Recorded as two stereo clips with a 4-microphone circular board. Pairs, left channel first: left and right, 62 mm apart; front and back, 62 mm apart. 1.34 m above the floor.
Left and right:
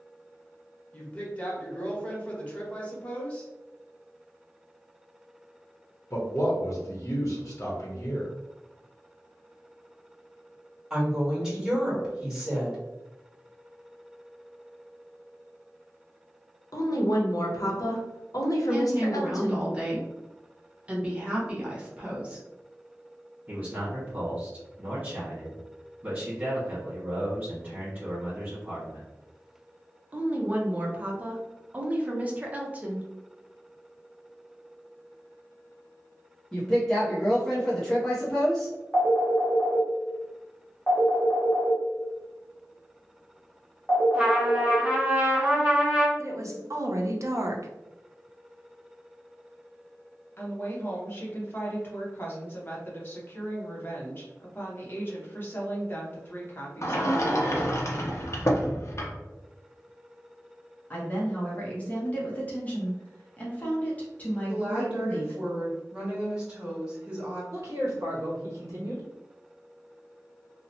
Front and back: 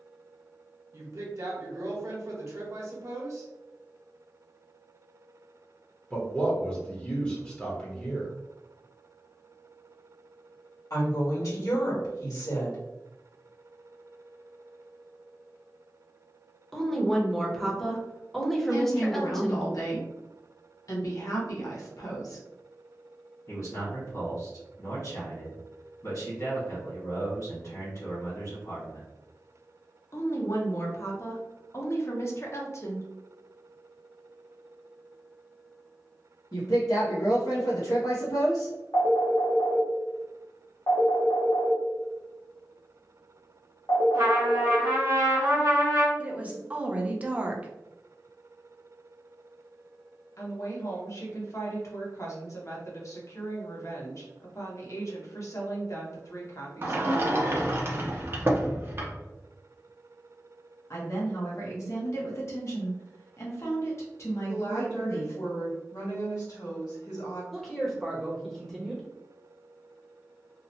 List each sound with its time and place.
0.9 s a woman speaking: 155° left, 0.9 m
6.1 s a man speaking: 70° left, 0.8 m
10.9 s a woman speaking: 10° right, 1.4 m
16.7 s a woman speaking: 85° left, 0.7 m
18.7 s a woman speaking: 20° right, 1.0 m
23.5 s a man speaking: 35° right, 1.2 m
30.1 s a woman speaking: 30° right, 0.6 m
36.5 s a woman speaking: 10° left, 0.6 m
38.9 s a phone ringing: 5° left, 1.2 m
44.1 s a trumpet: 160° right, 0.7 m
46.2 s a woman speaking: 115° right, 0.5 m
50.4 s a woman speaking: 35° left, 0.8 m
56.8 s a sliding door: 130° left, 0.5 m
60.9 s a woman speaking: 30° left, 0.7 m
64.5 s a woman speaking: 15° right, 1.6 m
67.5 s a man speaking: 80° right, 0.7 m